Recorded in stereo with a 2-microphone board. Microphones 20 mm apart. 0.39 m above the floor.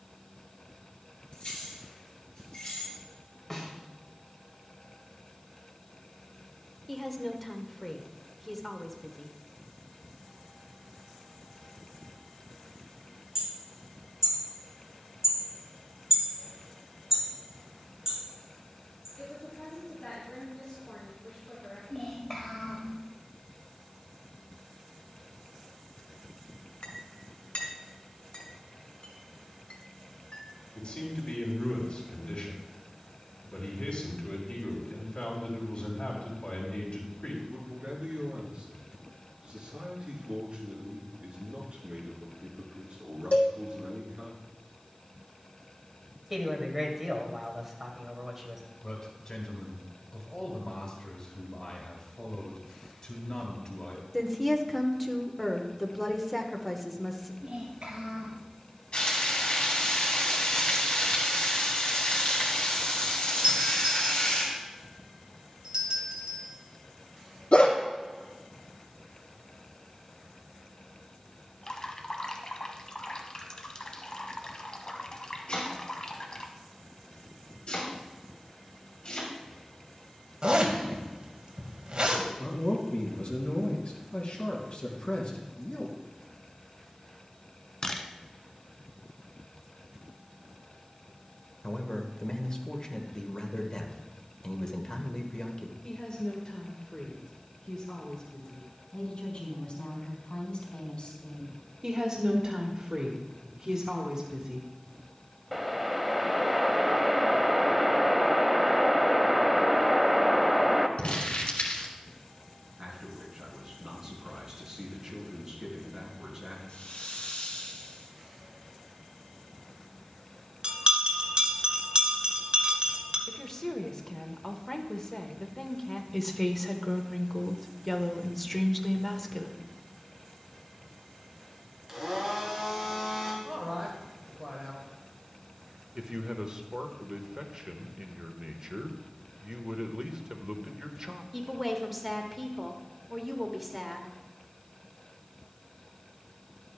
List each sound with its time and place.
1.3 s keys jangling: 50° left (ahead or behind), 5 m; by 3.0 s 40° left (ahead or behind), 5 m
3.5 s a snare drum: 20° left (ahead or behind), 2 m
6.9 s a woman speaking: 10° left (ahead or behind), 1.0 m
13.3 s hammering: 20° right (ahead or behind), 5 m
19.2 s a woman speaking: 35° left (ahead or behind), 4 m
21.9 s a child speaking: 20° left (ahead or behind), 1.2 m
26.8 s a clink: 55° left (ahead or behind), 2 m
30.8 s a man speaking: 65° left (ahead or behind), 3 m
37.4 s a man speaking: 50° right (ahead or behind), 4 m
43.3 s a cowbell: 80° left, 3 m
46.3 s a man speaking: 10° right (ahead or behind), 1.7 m
48.8 s a man speaking: 45° left (ahead or behind), 1.9 m
54.1 s a woman speaking: 5° left (ahead or behind), 1.0 m
57.4 s a child speaking: 45° right (ahead or behind), 3.5 m
58.9 s frying: 55° left (ahead or behind), 2.5 m
63.4 s a doorbell: 45° right (ahead or behind), 3 m
67.5 s a dog barking: 75° left (ahead or behind), 2 m
71.6 s dripping: 40° left (ahead or behind), 1.1 m
75.5 s chopping: 50° left (ahead or behind), 2.5 m
80.4 s a zipper: 45° right (ahead or behind), 1.6 m
82.4 s a man speaking: 65° left (ahead or behind), 3 m
87.8 s a camera shutter: 35° left (ahead or behind), 0.9 m
91.6 s a man speaking: 40° left (ahead or behind), 1.2 m
95.8 s a woman speaking: 35° left (ahead or behind), 1.3 m
98.9 s a woman speaking: 55° left (ahead or behind), 3.5 m
101.8 s a woman speaking: 35° right (ahead or behind), 1.4 m
105.5 s a whoosh: 5° right (ahead or behind), 0.7 m
111.0 s crumpling: 70° left (ahead or behind), 2.0 m
112.8 s a man speaking: 20° right (ahead or behind), 3.5 m
116.7 s a hiss: 85° left, 1.4 m
120.6 s a bell: 45° right (ahead or behind), 1.2 m
123.3 s a woman speaking: 30° left (ahead or behind), 0.9 m
126.1 s a woman speaking: 10° left (ahead or behind), 0.9 m
131.9 s a blender: 10° right (ahead or behind), 2 m
133.4 s a man speaking: 15° right (ahead or behind), 1.6 m
135.9 s a man speaking: 30° right (ahead or behind), 0.9 m
141.3 s a woman speaking: 5° right (ahead or behind), 1.1 m